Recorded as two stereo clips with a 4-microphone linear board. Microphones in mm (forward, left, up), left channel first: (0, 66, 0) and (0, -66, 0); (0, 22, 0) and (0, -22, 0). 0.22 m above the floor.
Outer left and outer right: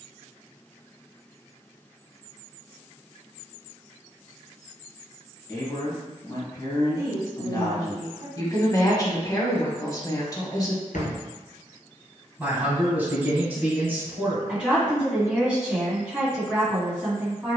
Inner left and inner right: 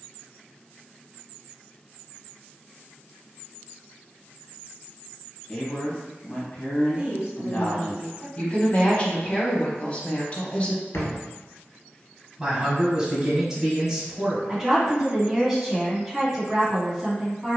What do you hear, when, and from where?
5.5 s a man speaking: 30° left (ahead or behind), 1.2 m
7.0 s a woman speaking: 30° right (ahead or behind), 1.4 m
8.4 s a woman speaking: 30° left (ahead or behind), 1.0 m
10.9 s a thud: 75° left (ahead or behind), 1.6 m
12.4 s a man speaking: 15° right (ahead or behind), 1.4 m
14.5 s a woman speaking: 5° right (ahead or behind), 1.6 m